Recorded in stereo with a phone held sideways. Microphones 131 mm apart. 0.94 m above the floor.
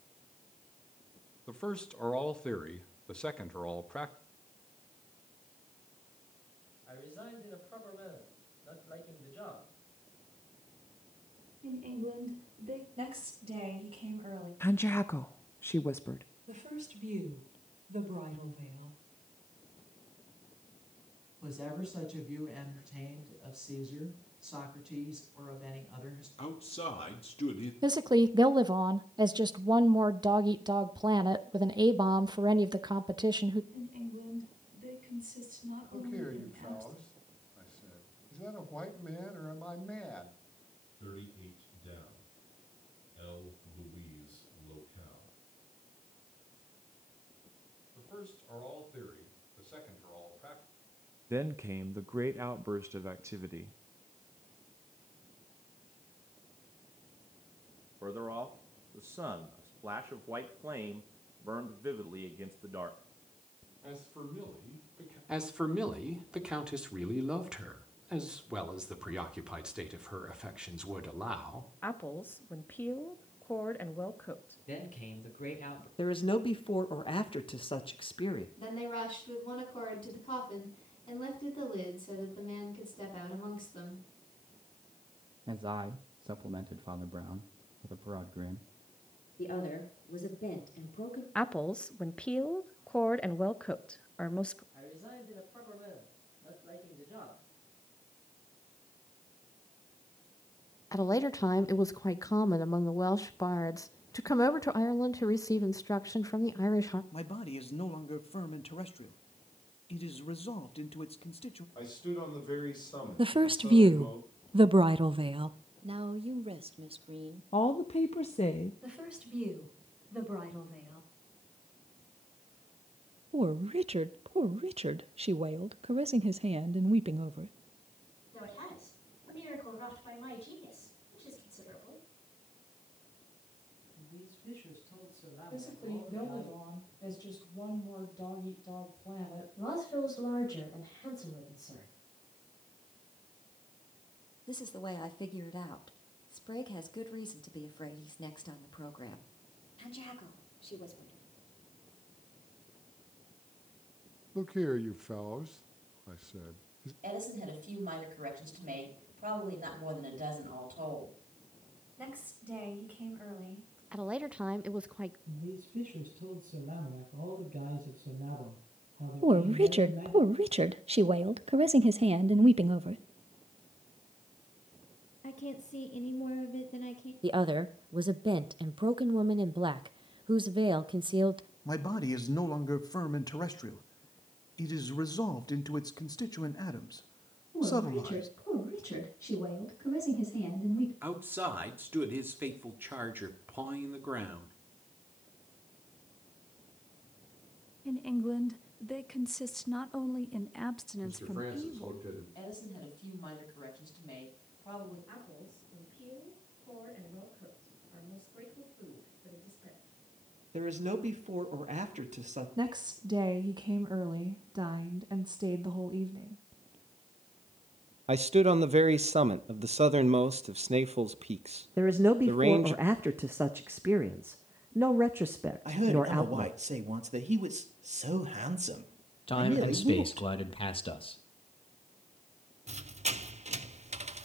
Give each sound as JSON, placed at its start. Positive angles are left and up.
{"t": 1.5, "sound": "a man speaking", "side_deg": 5, "distance_m": 1.0}
{"t": 6.9, "sound": "a man speaking", "side_deg": 15, "distance_m": 5.0}
{"t": 11.6, "sound": "a woman speaking", "side_deg": -80, "distance_m": 2.5}
{"t": 13.0, "sound": "a woman speaking", "side_deg": -45, "distance_m": 5.5}
{"t": 14.6, "sound": "a woman speaking", "side_deg": 15, "distance_m": 0.5}
{"t": 16.5, "sound": "a woman speaking", "side_deg": -60, "distance_m": 3.5}
{"t": 21.4, "sound": "a woman speaking", "side_deg": -5, "distance_m": 6.0}
{"t": 26.4, "sound": "a man speaking", "side_deg": 45, "distance_m": 1.9}
{"t": 27.8, "sound": "a woman speaking", "side_deg": -30, "distance_m": 0.8}
{"t": 33.7, "sound": "a woman speaking", "side_deg": -75, "distance_m": 4.0}
{"t": 35.9, "sound": "a man speaking", "side_deg": 10, "distance_m": 2.0}
{"t": 41.0, "sound": "a man speaking", "side_deg": 40, "distance_m": 8.0}
{"t": 48.0, "sound": "a man speaking", "side_deg": 5, "distance_m": 6.0}
{"t": 51.3, "sound": "a man speaking", "side_deg": -20, "distance_m": 0.5}
{"t": 58.0, "sound": "a man speaking", "side_deg": -20, "distance_m": 1.0}
{"t": 63.8, "sound": "a man speaking", "side_deg": -10, "distance_m": 3.5}
{"t": 65.3, "sound": "a man speaking", "side_deg": -5, "distance_m": 1.8}
{"t": 71.8, "sound": "a woman speaking", "side_deg": 15, "distance_m": 1.0}
{"t": 74.7, "sound": "a man speaking", "side_deg": 70, "distance_m": 3.0}
{"t": 76.0, "sound": "a man speaking", "side_deg": 40, "distance_m": 1.1}
{"t": 78.6, "sound": "a woman speaking", "side_deg": 35, "distance_m": 7.0}
{"t": 85.5, "sound": "a man speaking", "side_deg": -35, "distance_m": 0.7}
{"t": 89.4, "sound": "a woman speaking", "side_deg": 85, "distance_m": 2.0}
{"t": 91.3, "sound": "a woman speaking", "side_deg": 5, "distance_m": 0.6}
{"t": 94.7, "sound": "a man speaking", "side_deg": -5, "distance_m": 7.0}
{"t": 100.9, "sound": "a woman speaking", "side_deg": 25, "distance_m": 0.7}
{"t": 107.1, "sound": "a man speaking", "side_deg": 45, "distance_m": 1.0}
{"t": 111.8, "sound": "a man speaking", "side_deg": 30, "distance_m": 5.5}
{"t": 113.2, "sound": "a woman speaking", "side_deg": -40, "distance_m": 0.6}
{"t": 115.8, "sound": "a woman speaking", "side_deg": -45, "distance_m": 0.9}
{"t": 117.5, "sound": "a woman speaking", "side_deg": 50, "distance_m": 0.7}
{"t": 118.8, "sound": "a woman speaking", "side_deg": -5, "distance_m": 4.0}
{"t": 123.3, "sound": "a woman speaking", "side_deg": -50, "distance_m": 0.6}
{"t": 128.3, "sound": "a woman speaking", "side_deg": 40, "distance_m": 10.0}
{"t": 134.0, "sound": "a man speaking", "side_deg": 15, "distance_m": 8.5}
{"t": 135.5, "sound": "a woman speaking", "side_deg": 30, "distance_m": 5.5}
{"t": 139.6, "sound": "a woman speaking", "side_deg": 25, "distance_m": 6.0}
{"t": 144.5, "sound": "a woman speaking", "side_deg": 30, "distance_m": 1.4}
{"t": 149.8, "sound": "a woman speaking", "side_deg": 45, "distance_m": 3.0}
{"t": 154.3, "sound": "a man speaking", "side_deg": -5, "distance_m": 0.6}
{"t": 157.0, "sound": "a woman speaking", "side_deg": -65, "distance_m": 4.0}
{"t": 162.0, "sound": "a woman speaking", "side_deg": -10, "distance_m": 5.0}
{"t": 163.9, "sound": "a woman speaking", "side_deg": -10, "distance_m": 0.5}
{"t": 165.3, "sound": "a man speaking", "side_deg": -80, "distance_m": 5.0}
{"t": 169.2, "sound": "a woman speaking", "side_deg": -50, "distance_m": 0.7}
{"t": 175.2, "sound": "a woman speaking", "side_deg": 60, "distance_m": 1.2}
{"t": 177.2, "sound": "a woman speaking", "side_deg": -35, "distance_m": 0.7}
{"t": 181.7, "sound": "a man speaking", "side_deg": 25, "distance_m": 1.1}
{"t": 187.5, "sound": "a woman speaking", "side_deg": 20, "distance_m": 7.5}
{"t": 191.0, "sound": "a man speaking", "side_deg": -15, "distance_m": 1.5}
{"t": 197.8, "sound": "a woman speaking", "side_deg": 0, "distance_m": 0.6}
{"t": 201.0, "sound": "a man speaking", "side_deg": -25, "distance_m": 3.5}
{"t": 202.3, "sound": "a woman speaking", "side_deg": 30, "distance_m": 6.0}
{"t": 205.1, "sound": "a woman speaking", "side_deg": 10, "distance_m": 8.5}
{"t": 210.5, "sound": "a man speaking", "side_deg": -55, "distance_m": 1.7}
{"t": 212.6, "sound": "a woman speaking", "side_deg": -30, "distance_m": 0.8}
{"t": 218.1, "sound": "a man speaking", "side_deg": -50, "distance_m": 0.5}
{"t": 221.8, "sound": "a man speaking", "side_deg": -15, "distance_m": 0.6}
{"t": 225.7, "sound": "a man speaking", "side_deg": -55, "distance_m": 1.2}
{"t": 229.3, "sound": "a man speaking", "side_deg": 40, "distance_m": 0.9}
{"t": 232.7, "sound": "a squeak", "side_deg": -50, "distance_m": 0.6}